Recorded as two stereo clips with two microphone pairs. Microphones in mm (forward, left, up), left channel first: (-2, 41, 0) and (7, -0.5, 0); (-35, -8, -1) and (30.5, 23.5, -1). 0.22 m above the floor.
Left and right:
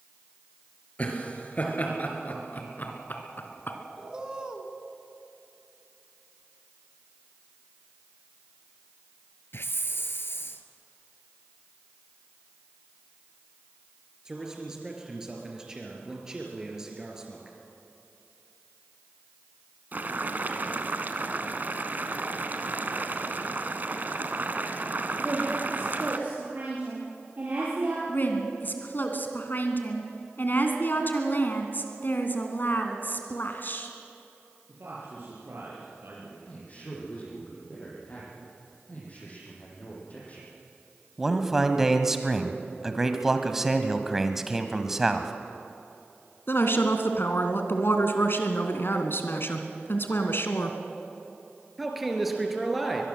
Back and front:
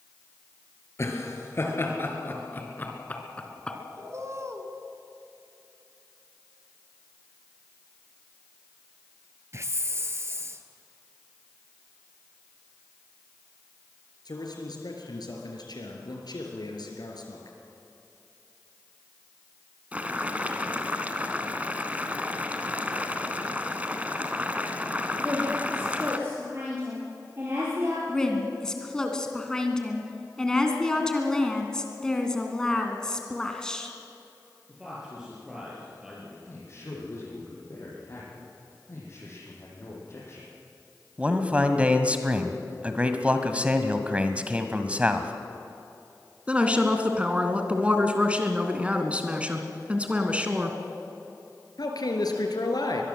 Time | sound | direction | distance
1.0 | laughter | 160° left | 4.5 m
4.0 | a bird | 10° right | 1.9 m
9.5 | a hiss | 75° left | 1.5 m
14.2 | a man speaking | 155° right | 3.5 m
19.9 | boiling | 40° right | 1.3 m
25.2 | a woman speaking | 30° right | 5 m
28.1 | a woman speaking | 125° left | 2.5 m
34.7 | a man speaking | 55° right | 5.5 m
36.5 | a man speaking | 155° left | 8.5 m
41.2 | a man speaking | 10° right | 1.5 m
46.5 | a woman speaking | 95° left | 2.5 m
51.8 | a man speaking | 165° right | 3.5 m